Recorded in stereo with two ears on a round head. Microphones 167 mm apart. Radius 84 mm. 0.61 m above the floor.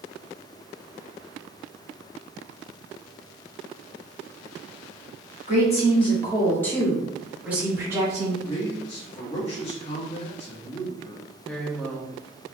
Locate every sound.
5.5 s a woman speaking: 45° left (ahead or behind), 1.2 m; by 8.3 s 20° right (ahead or behind), 1.6 m
8.4 s a man speaking: 35° left (ahead or behind), 1.1 m
11.4 s a woman speaking: 5° left (ahead or behind), 0.7 m